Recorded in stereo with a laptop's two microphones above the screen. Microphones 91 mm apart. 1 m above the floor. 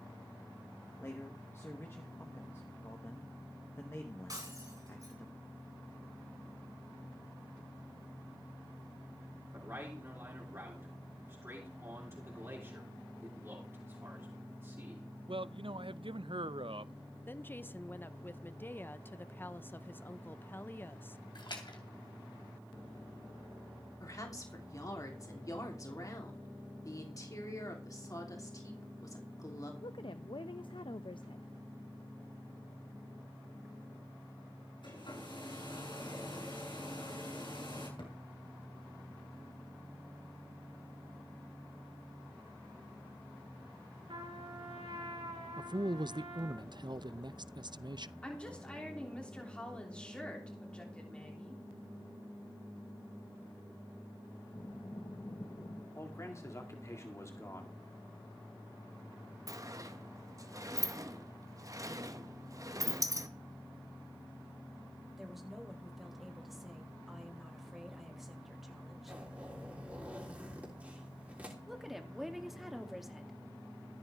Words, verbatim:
Later, Sir Richard Hawkins called them the Maidenlands after them. But right in our line of route, straight onto the glacier, it looked as far as we could see. Well, you know, I have given her, uh... Then Jason went up with Medea to the palace of his uncle Pelias. Perhaps for yards and yards around, the interior of the sawdust heap was aglow. Look at him, waving his hat over his head. A fool was the ornament held in next estimation. I'm just ironing Mister Holland's shirt, objected Maggie. Old Grance's occupation was gone. There was no one who felt able to say, I am not afraid, I accept your challenge. Look at him, waving his hat over his head.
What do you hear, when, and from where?
1.0 s a man speaking: 25° left (ahead or behind), 1.0 m
4.3 s breaking glass: 40° right (ahead or behind), 6.5 m
9.5 s a man speaking: 30° right (ahead or behind), 3.5 m
15.3 s a man speaking: 75° right (ahead or behind), 0.5 m
17.3 s a woman speaking: 20° left (ahead or behind), 0.8 m
21.4 s a splash: 60° left (ahead or behind), 2.5 m
24.0 s a woman speaking: 40° left (ahead or behind), 3 m
29.8 s a woman speaking: 65° left (ahead or behind), 0.6 m
34.8 s a hair dryer: 60° left (ahead or behind), 9 m
38.0 s a thud: 70° left (ahead or behind), 3.5 m
44.1 s a trumpet: 80° right, 3.5 m
45.6 s a man speaking: 55° right (ahead or behind), 0.5 m
48.2 s a woman speaking: 10° left (ahead or behind), 3 m
54.5 s breathing: 45° left (ahead or behind), 1.4 m
56.0 s a man speaking: 35° left (ahead or behind), 2 m
59.5 s a sliding door: 40° right (ahead or behind), 0.7 m
65.2 s a woman speaking: 5° right (ahead or behind), 4.5 m
69.1 s a zipper: 15° right (ahead or behind), 3.5 m
71.7 s a woman speaking: 5° right (ahead or behind), 2.5 m